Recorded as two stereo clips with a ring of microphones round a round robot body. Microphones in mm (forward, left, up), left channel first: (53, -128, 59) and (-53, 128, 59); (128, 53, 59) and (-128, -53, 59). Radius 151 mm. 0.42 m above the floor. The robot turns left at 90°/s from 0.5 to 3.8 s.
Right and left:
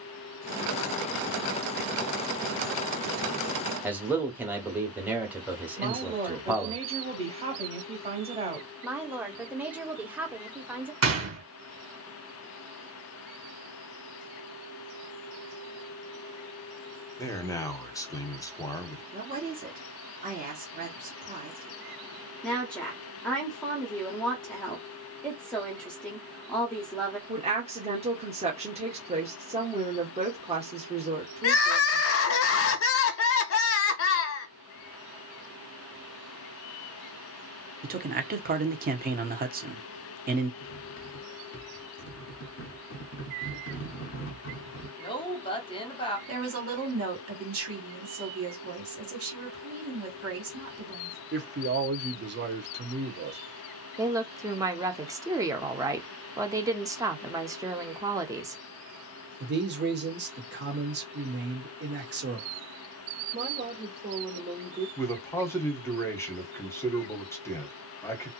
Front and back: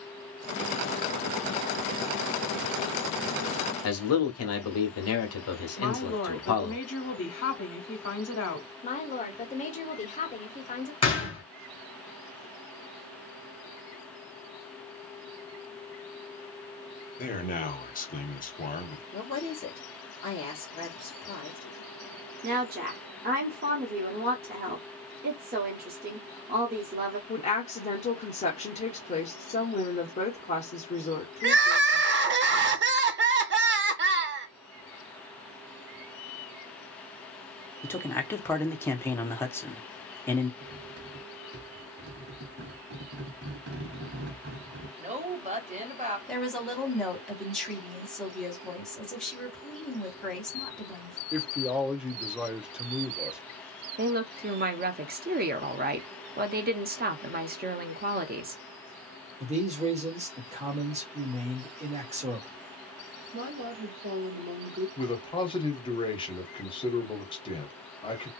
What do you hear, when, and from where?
3.8 s a man speaking: 30° left, 1.2 m
5.8 s a woman speaking: 45° left, 1.6 m
8.8 s a woman speaking: 35° left, 1.1 m
11.0 s a gunshot: 90° left, 2.5 m
17.2 s a man speaking: straight ahead, 1.0 m
19.1 s a woman speaking: 80° left, 1.6 m
22.4 s a woman speaking: 150° right, 1.2 m
27.3 s a woman speaking: 65° left, 1.2 m
31.4 s crying: 110° right, 0.6 m
37.8 s a man speaking: 95° left, 0.9 m
40.6 s cutlery clinking: 110° right, 1.1 m
45.0 s a woman speaking: 120° right, 1.3 m
46.3 s a woman speaking: 110° left, 2 m
51.3 s a man speaking: 120° left, 0.9 m
54.0 s a woman speaking: straight behind, 0.9 m
59.4 s a man speaking: 145° left, 1.3 m
63.3 s a woman speaking: 165° left, 1.8 m
65.0 s a man speaking: 5° right, 1.1 m